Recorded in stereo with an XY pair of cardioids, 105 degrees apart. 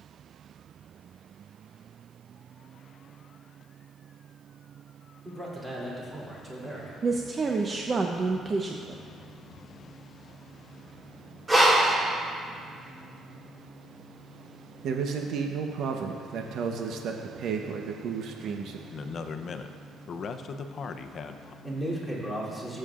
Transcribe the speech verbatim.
Who brought the dialectiformer to America? Miss Terry shrugged impatiently. There is indeed no proverb that tells us that the pig or the goose dreams of. In another minute, the rest of the party had. In newspaper offices,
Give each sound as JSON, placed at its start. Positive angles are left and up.
{"t": 5.2, "sound": "a man speaking", "azimuth_deg": -10, "distance_m": 3.0}
{"t": 7.0, "sound": "a woman speaking", "azimuth_deg": -30, "distance_m": 0.7}
{"t": 11.5, "sound": "breathing", "azimuth_deg": -15, "distance_m": 2.5}
{"t": 14.8, "sound": "a man speaking", "azimuth_deg": -65, "distance_m": 0.9}
{"t": 18.9, "sound": "a man speaking", "azimuth_deg": 55, "distance_m": 0.7}
{"t": 21.6, "sound": "a man speaking", "azimuth_deg": 0, "distance_m": 3.0}